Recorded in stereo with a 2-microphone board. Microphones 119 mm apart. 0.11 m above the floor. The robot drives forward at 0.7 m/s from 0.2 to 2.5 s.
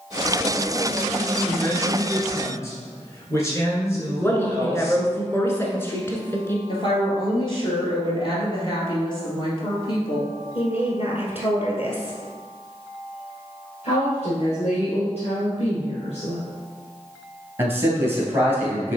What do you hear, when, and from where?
1.5 s a man speaking: 25° left (ahead or behind), 1.7 m
4.2 s a woman speaking: 20° left (ahead or behind), 1.1 m
6.7 s a woman speaking: 40° left (ahead or behind), 3 m
10.6 s a woman speaking: 55° left (ahead or behind), 2.5 m
13.8 s a woman speaking: 55° left (ahead or behind), 2.5 m
17.6 s a man speaking: 15° right (ahead or behind), 3 m